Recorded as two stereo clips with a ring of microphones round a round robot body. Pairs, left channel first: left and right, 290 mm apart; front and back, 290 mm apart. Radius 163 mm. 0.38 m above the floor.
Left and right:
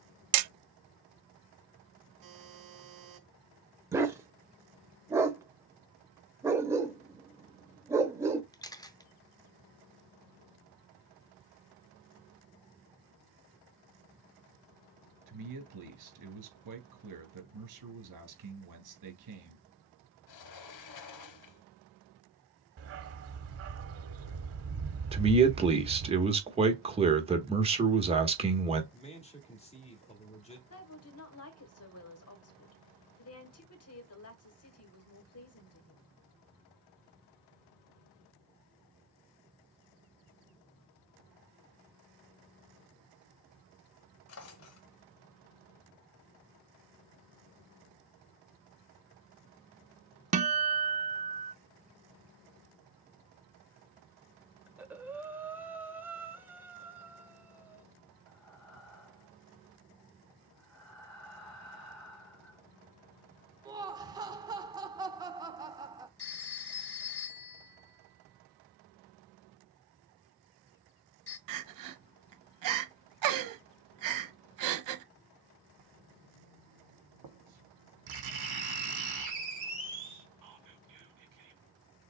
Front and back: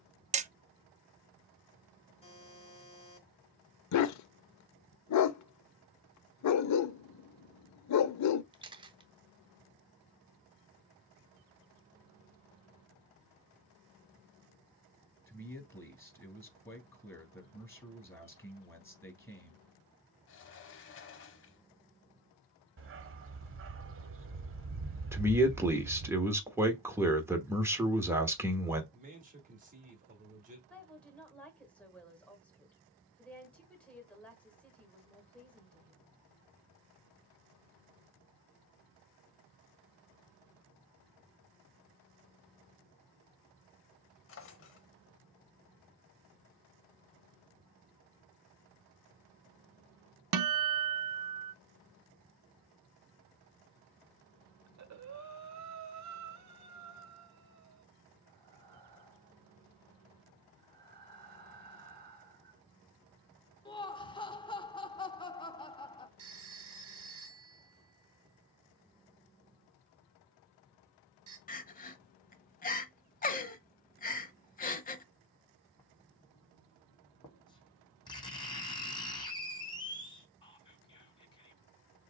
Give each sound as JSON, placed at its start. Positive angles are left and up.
{"t": 0.3, "sound": "hammering", "azimuth_deg": -110, "distance_m": 0.5}
{"t": 2.2, "sound": "a buzzer", "azimuth_deg": -70, "distance_m": 2.5}
{"t": 3.9, "sound": "a dog barking", "azimuth_deg": -10, "distance_m": 0.6}
{"t": 8.5, "sound": "a camera shutter", "azimuth_deg": 140, "distance_m": 0.7}
{"t": 15.3, "sound": "a man speaking", "azimuth_deg": -80, "distance_m": 3.0}
{"t": 20.3, "sound": "a sliding door", "azimuth_deg": 55, "distance_m": 0.6}
{"t": 22.8, "sound": "a dog barking", "azimuth_deg": -130, "distance_m": 0.9}
{"t": 25.1, "sound": "a man speaking", "azimuth_deg": -115, "distance_m": 1.3}
{"t": 28.9, "sound": "a man speaking", "azimuth_deg": 140, "distance_m": 1.7}
{"t": 30.7, "sound": "a woman speaking", "azimuth_deg": 85, "distance_m": 1.4}
{"t": 44.3, "sound": "a drawer", "azimuth_deg": 50, "distance_m": 0.8}
{"t": 50.3, "sound": "a guitar", "azimuth_deg": -155, "distance_m": 0.5}
{"t": 54.7, "sound": "breathing", "azimuth_deg": -175, "distance_m": 1.0}
{"t": 58.3, "sound": "breathing", "azimuth_deg": 120, "distance_m": 2.5}
{"t": 63.6, "sound": "laughter", "azimuth_deg": -40, "distance_m": 0.8}
{"t": 66.2, "sound": "a phone ringing", "azimuth_deg": 140, "distance_m": 1.7}
{"t": 71.5, "sound": "crying", "azimuth_deg": -65, "distance_m": 0.8}
{"t": 75.8, "sound": "writing", "azimuth_deg": -75, "distance_m": 3.0}
{"t": 80.4, "sound": "whispering", "azimuth_deg": -70, "distance_m": 3.0}